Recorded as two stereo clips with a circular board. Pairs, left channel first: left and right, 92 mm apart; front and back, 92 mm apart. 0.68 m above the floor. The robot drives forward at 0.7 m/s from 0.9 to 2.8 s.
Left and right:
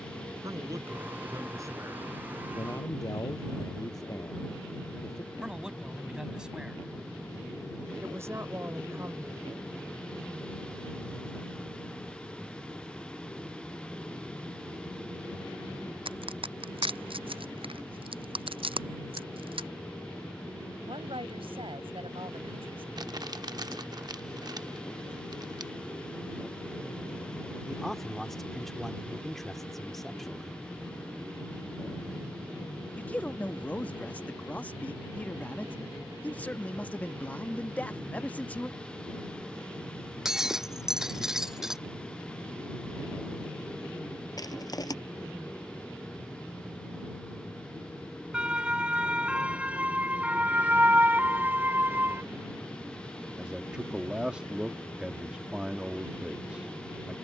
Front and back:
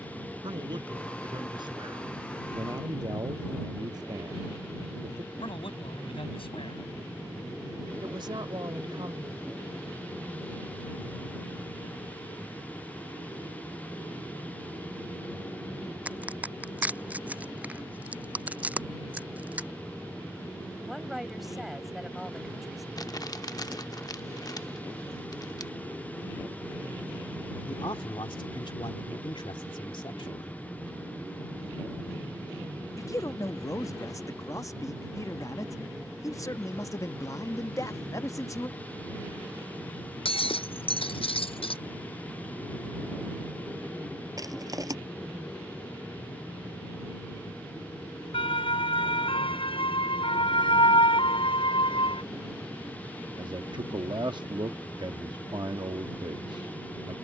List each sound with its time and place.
0.4 s a man speaking: 145° right
2.5 s a man speaking: 140° left
5.4 s a man speaking: 10° right
8.0 s a woman speaking: 150° right
16.1 s a crack: 105° right
20.9 s a woman speaking: 90° right
23.0 s crumpling: 45° right
27.7 s a man speaking: 5° left
33.0 s a man speaking: 25° left
40.2 s breaking glass: 5° right
44.4 s crushing: 135° left
48.3 s a siren: 10° right; by 52.2 s 20° right
53.4 s a man speaking: 165° right